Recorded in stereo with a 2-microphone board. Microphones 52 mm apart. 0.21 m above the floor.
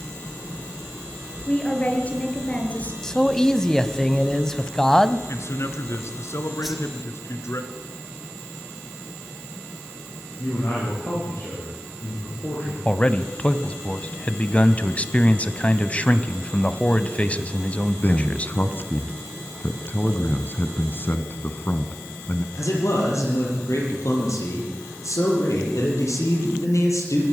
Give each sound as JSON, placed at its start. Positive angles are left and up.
{"t": 1.5, "sound": "a woman speaking", "side_deg": 25, "distance_m": 4.0}
{"t": 3.0, "sound": "a man speaking", "side_deg": 10, "distance_m": 1.0}
{"t": 5.3, "sound": "a man speaking", "side_deg": 60, "distance_m": 2.5}
{"t": 6.6, "sound": "a whoosh", "side_deg": -5, "distance_m": 2.0}
{"t": 10.4, "sound": "a man speaking", "side_deg": 60, "distance_m": 8.0}
{"t": 12.8, "sound": "a man speaking", "side_deg": 25, "distance_m": 1.1}
{"t": 18.0, "sound": "a man speaking", "side_deg": 40, "distance_m": 1.6}
{"t": 22.6, "sound": "a man speaking", "side_deg": 70, "distance_m": 7.0}